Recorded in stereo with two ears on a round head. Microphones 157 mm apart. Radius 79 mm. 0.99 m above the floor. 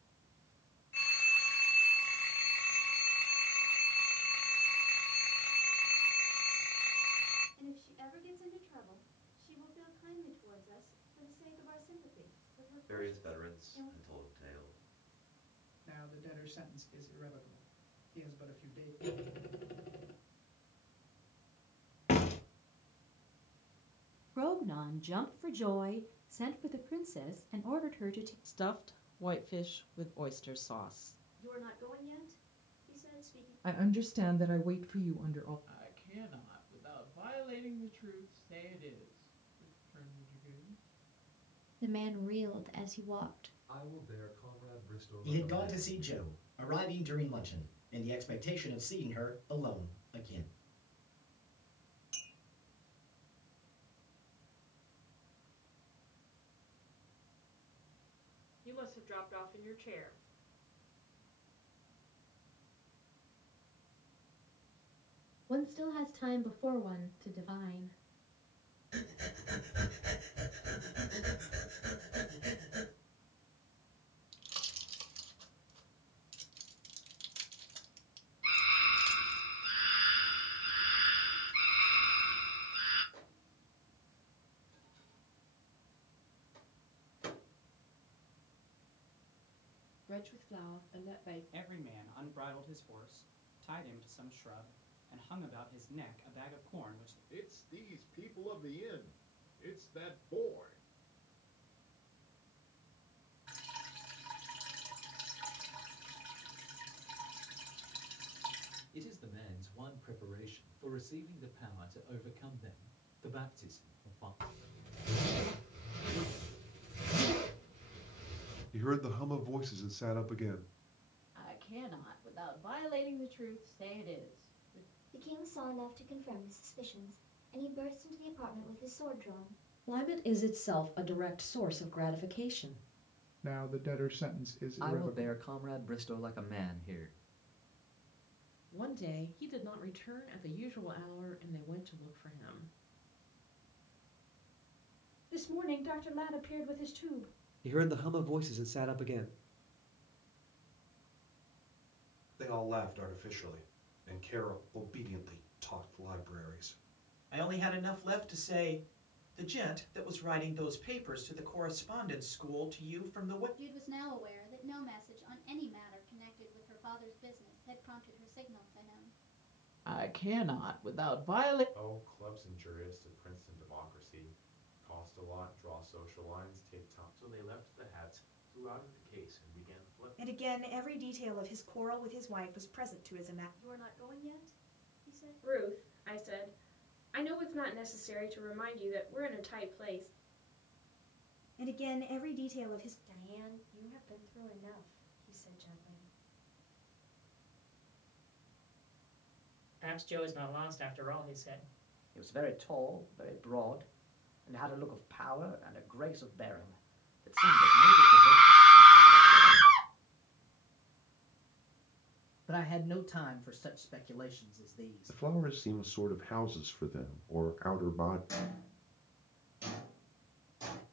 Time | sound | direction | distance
0.9 | a phone ringing | 15° left (ahead or behind) | 1.6 m
7.6 | a woman speaking | 25° right (ahead or behind) | 3 m
12.9 | a man speaking | 50° right (ahead or behind) | 1.6 m
15.8 | a man speaking | 35° right (ahead or behind) | 2.5 m
19.0 | cutlery clinking | 60° left (ahead or behind) | 1.1 m
22.1 | a door slam | 40° left (ahead or behind) | 0.6 m
24.4 | a woman speaking | 15° right (ahead or behind) | 0.7 m
28.4 | a woman speaking | 25° left (ahead or behind) | 0.5 m
31.4 | a woman speaking | 40° right (ahead or behind) | 1.4 m
33.6 | a woman speaking | 25° right (ahead or behind) | 0.6 m
35.7 | a woman speaking | 55° right (ahead or behind) | 1.0 m
41.8 | a woman speaking | 40° right (ahead or behind) | 0.7 m
43.7 | a man speaking | 15° right (ahead or behind) | 4 m
45.2 | a man speaking | 60° left (ahead or behind) | 1.6 m
52.1 | a clink | 15° right (ahead or behind) | 3 m
58.6 | a woman speaking | 45° left (ahead or behind) | 1.7 m
65.5 | a woman speaking | 30° right (ahead or behind) | 3 m
68.9 | breathing | 40° right (ahead or behind) | 2 m
74.3 | a pop | 35° right (ahead or behind) | 0.8 m
78.4 | a scream | 30° right (ahead or behind) | 2.5 m
83.1 | a microwave | 50° right (ahead or behind) | 2.5 m
90.1 | a woman speaking | 40° left (ahead or behind) | 0.8 m
91.5 | a man speaking | 30° right (ahead or behind) | 1.2 m
97.3 | a man speaking | 35° left (ahead or behind) | 1.3 m
103.5 | dripping | 10° right (ahead or behind) | 1.3 m
108.9 | a man speaking | 20° right (ahead or behind) | 2.5 m
114.4 | a zipper | 40° right (ahead or behind) | 3 m
118.7 | a man speaking | centre (ahead or behind) | 0.9 m
121.3 | a woman speaking | 25° right (ahead or behind) | 3.5 m
125.1 | a woman speaking | 15° right (ahead or behind) | 3 m
129.9 | a woman speaking | 45° left (ahead or behind) | 1.2 m
133.4 | a man speaking | 10° right (ahead or behind) | 0.5 m
134.8 | a man speaking | 5° right (ahead or behind) | 0.8 m
138.7 | a woman speaking | 60° left (ahead or behind) | 1.0 m
145.3 | a woman speaking | 45° left (ahead or behind) | 1.8 m
147.6 | a man speaking | 35° right (ahead or behind) | 0.7 m
152.4 | a man speaking | 40° right (ahead or behind) | 3.5 m
157.3 | a man speaking | 45° right (ahead or behind) | 2 m
163.6 | a woman speaking | 20° right (ahead or behind) | 2 m
169.9 | a woman speaking | 20° right (ahead or behind) | 0.5 m
171.7 | a man speaking | 35° right (ahead or behind) | 4 m
177.2 | a man speaking | 20° right (ahead or behind) | 3.5 m
180.2 | a woman speaking | 40° right (ahead or behind) | 1.0 m
183.6 | a woman speaking | 45° right (ahead or behind) | 2.5 m
185.4 | a woman speaking | 10° right (ahead or behind) | 3 m
191.6 | a woman speaking | 55° left (ahead or behind) | 1.5 m
193.1 | a woman speaking | 40° right (ahead or behind) | 2 m
199.8 | a man speaking | 40° right (ahead or behind) | 1.7 m
202.2 | a man speaking | 10° right (ahead or behind) | 1.0 m
207.4 | a scream | 5° right (ahead or behind) | 0.6 m
212.5 | a man speaking | 15° left (ahead or behind) | 0.6 m
215.1 | a man speaking | 10° left (ahead or behind) | 0.5 m
218.3 | footsteps | 20° left (ahead or behind) | 1.0 m